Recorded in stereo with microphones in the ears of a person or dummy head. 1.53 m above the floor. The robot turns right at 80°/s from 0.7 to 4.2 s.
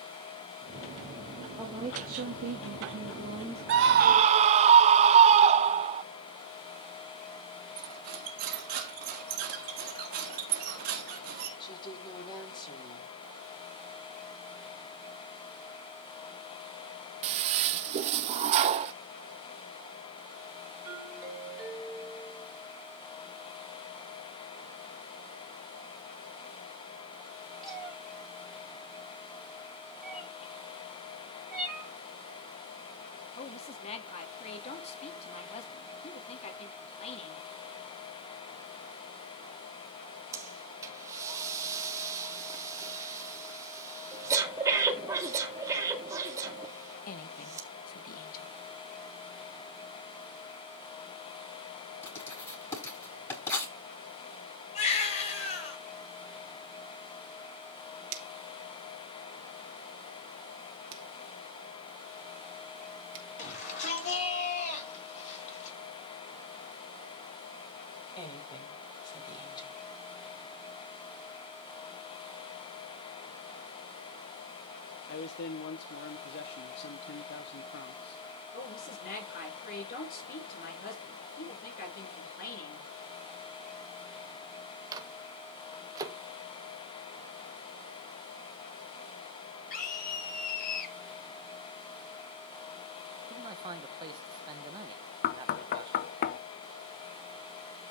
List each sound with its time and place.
1.6 s a woman speaking: 175° right, 2.5 m; by 3.6 s 15° right, 2.5 m
3.7 s a scream: 80° right, 1.2 m; by 6.0 s 40° right, 1.2 m
7.8 s cutlery clinking: 50° right (ahead or behind), 1.8 m
11.6 s a woman speaking: 25° left (ahead or behind), 4 m
17.2 s a toilet flushing: 35° right (ahead or behind), 0.9 m
20.9 s a doorbell: 15° right (ahead or behind), 4.5 m
27.6 s a cat meowing: centre (ahead or behind), 4 m
33.4 s a woman speaking: 35° left (ahead or behind), 3 m
40.3 s breathing: 15° right (ahead or behind), 2.0 m
47.1 s a woman speaking: 45° left (ahead or behind), 1.4 m
52.0 s writing: 15° left (ahead or behind), 8.5 m
54.8 s a baby crying: 35° left (ahead or behind), 6 m
58.1 s a finger snap: 70° right (ahead or behind), 2.5 m
63.4 s a shout: 40° left (ahead or behind), 7.5 m
68.2 s a woman speaking: 25° left (ahead or behind), 6 m
75.1 s a man speaking: 60° left (ahead or behind), 1.0 m
78.5 s a woman speaking: 50° left (ahead or behind), 7 m
84.9 s a microwave: 20° right (ahead or behind), 1.3 m
89.7 s a scream: 50° left (ahead or behind), 7 m
93.3 s a man speaking: 20° right (ahead or behind), 0.8 m
95.2 s knocking: 40° left (ahead or behind), 0.6 m